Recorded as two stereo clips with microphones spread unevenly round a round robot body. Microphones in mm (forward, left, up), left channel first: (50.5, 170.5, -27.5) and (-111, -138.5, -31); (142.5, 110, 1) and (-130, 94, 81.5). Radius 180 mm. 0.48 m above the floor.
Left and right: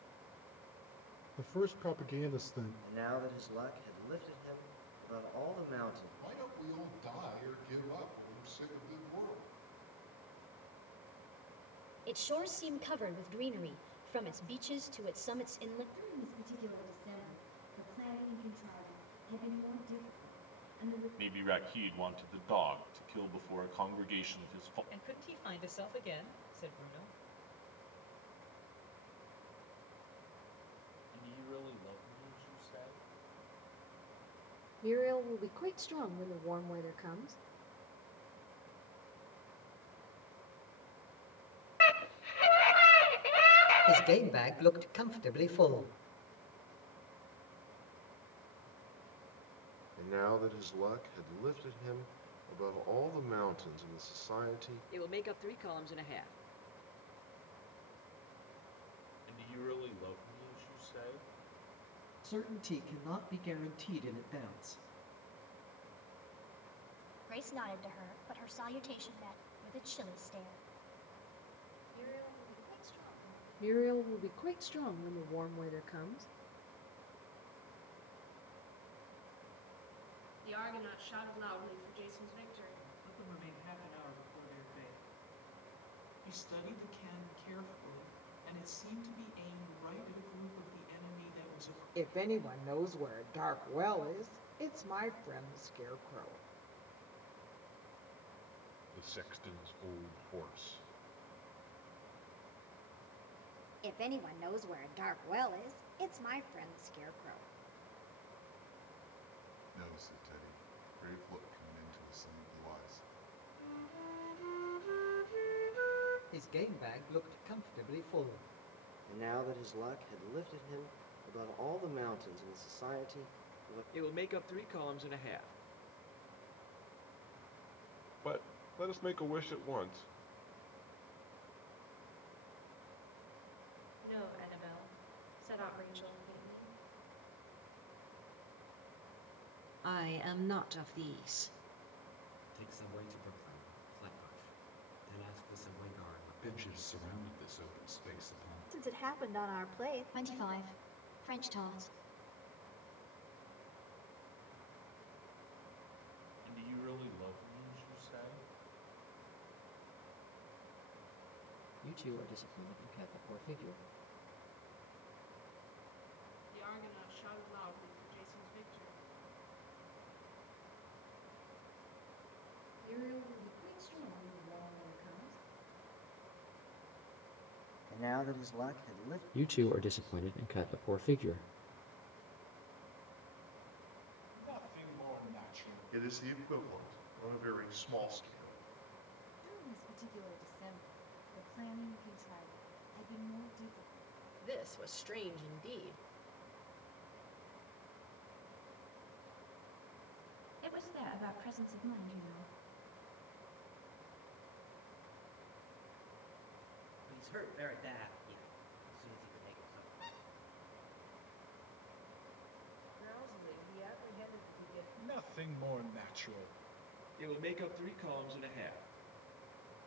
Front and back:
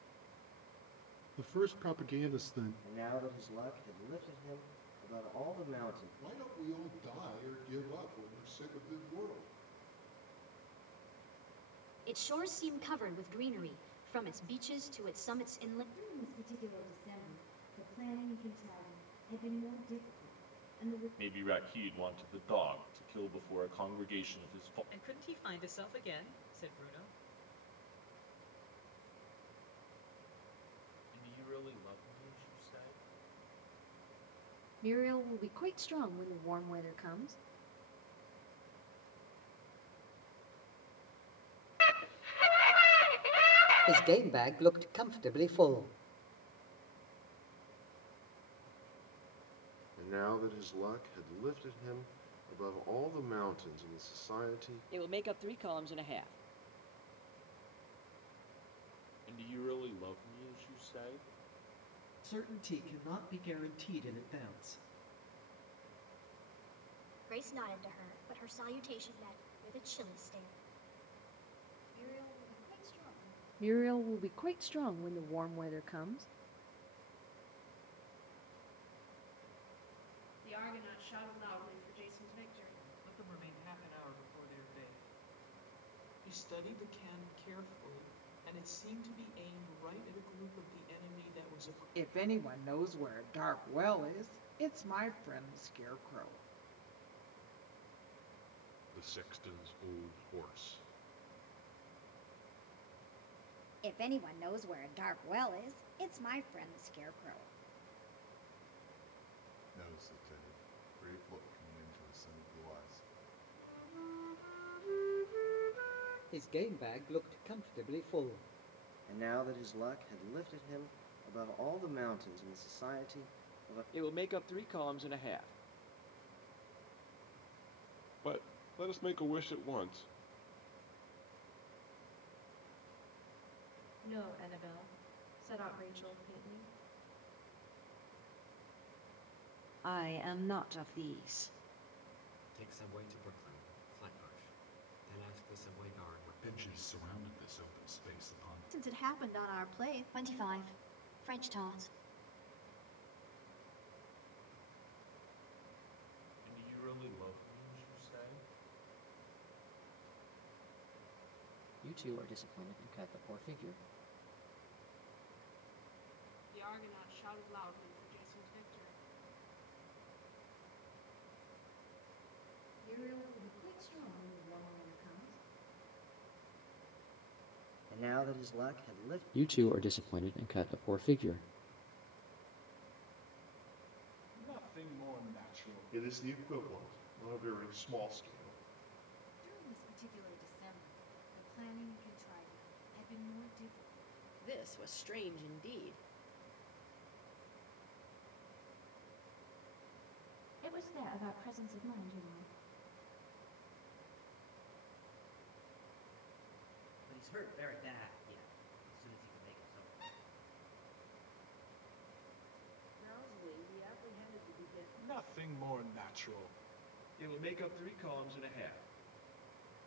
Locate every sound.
1.4 s a man speaking: 140° left, 1.0 m
2.8 s a man speaking: 110° right, 4 m
6.2 s a man speaking: 105° right, 8 m
12.1 s a woman speaking: 175° left, 2 m
15.9 s a woman speaking: 70° right, 5.5 m
21.2 s a man speaking: 135° right, 2.5 m
24.9 s a man speaking: 5° right, 1.6 m
31.1 s a man speaking: 15° right, 2.5 m
34.8 s a woman speaking: 170° left, 1.0 m
41.8 s a scream: straight ahead, 2.5 m
43.9 s a man speaking: 100° left, 2 m
50.0 s a man speaking: 135° right, 1.5 m
54.9 s a man speaking: 100° left, 0.8 m
59.3 s a man speaking: 25° left, 1.6 m
62.2 s a man speaking: 25° right, 3 m
67.3 s a woman speaking: 150° left, 3 m
71.9 s a woman speaking: 130° right, 8 m
73.6 s a woman speaking: 65° left, 0.7 m
80.4 s a woman speaking: 65° right, 6 m
83.0 s a man speaking: 5° left, 4.5 m
86.2 s a woman speaking: 15° left, 4 m
92.0 s a woman speaking: 170° left, 1.1 m
98.9 s a man speaking: 160° left, 1.7 m
103.8 s a woman speaking: 120° right, 0.7 m
109.7 s a man speaking: 90° right, 3.5 m
113.6 s a flute: 115° right, 1.2 m
116.3 s a man speaking: 50° left, 1.2 m
119.1 s a man speaking: 145° right, 1.3 m
123.9 s a man speaking: 25° left, 0.9 m
128.2 s a man speaking: 20° right, 0.8 m
134.0 s a woman speaking: 125° right, 6 m
139.8 s a woman speaking: 75° right, 0.9 m
142.6 s a man speaking: 5° left, 4.5 m
146.4 s a man speaking: 5° right, 6 m
148.7 s a woman speaking: 160° left, 1.6 m
150.1 s a woman speaking: 115° left, 3 m
156.4 s a man speaking: 135° right, 3 m
161.8 s a man speaking: 105° left, 2 m
166.5 s a woman speaking: 5° left, 4 m
172.8 s a woman speaking: 50° right, 7 m
177.9 s a man speaking: 145° left, 2.5 m
179.3 s a man speaking: 5° left, 0.8 m
184.3 s a man speaking: 120° right, 9 m
185.9 s a man speaking: 100° right, 5.5 m
189.4 s a woman speaking: 20° right, 3.5 m
194.4 s a woman speaking: 25° right, 1.4 m
200.6 s a woman speaking: 120° right, 5 m
207.1 s a man speaking: 55° right, 6 m
210.0 s a squeak: 20° right, 4.5 m
213.0 s a woman speaking: 115° right, 2.5 m
215.0 s a man speaking: 175° right, 1.8 m
217.2 s a man speaking: 55° right, 3.5 m